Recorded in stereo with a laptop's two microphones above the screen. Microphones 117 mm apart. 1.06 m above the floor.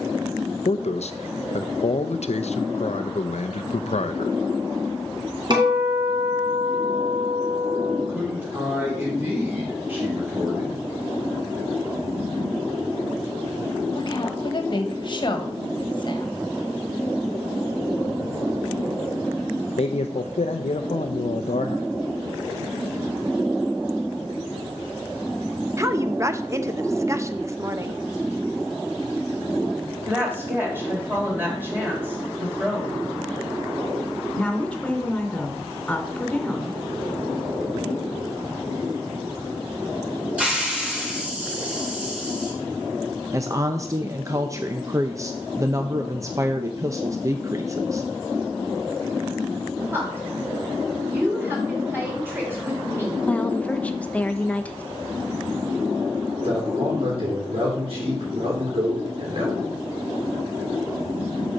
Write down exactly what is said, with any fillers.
Porthos had all the taste and pride of a landed proprietor. Couldn't I, indeed, she retorted. Out with a big show, Sam. Baby is both good and beautiful, and you will adore her. How you rushed into the discussion this morning. That sketch had fallen that chance with Rome. Now which way will I go? Up or down? As honesty and culture increase, the number of inspired epistles decreases. But you have been playing tricks with me. By all the virtues, they are united. Without the walnut, they were round cheek, round coat, and apple.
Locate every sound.
0.7 s a man speaking: 75° left (ahead or behind), 0.6 m
5.5 s a guitar: 45° right (ahead or behind), 2.5 m
8.1 s a man speaking: 20° right (ahead or behind), 1.0 m
13.9 s a woman speaking: 45° left (ahead or behind), 1.4 m
19.8 s a man speaking: 75° left (ahead or behind), 0.6 m
25.8 s a woman speaking: 25° right (ahead or behind), 0.8 m
30.1 s a woman speaking: 20° right (ahead or behind), 4 m
34.3 s a woman speaking: 10° left (ahead or behind), 3 m
40.4 s a hiss: 10° right (ahead or behind), 4 m
43.3 s a woman speaking: 30° right (ahead or behind), 0.6 m
49.9 s a woman speaking: 20° right (ahead or behind), 4.5 m
53.3 s a woman speaking: 15° left (ahead or behind), 0.9 m
56.4 s a man speaking: 55° right (ahead or behind), 3 m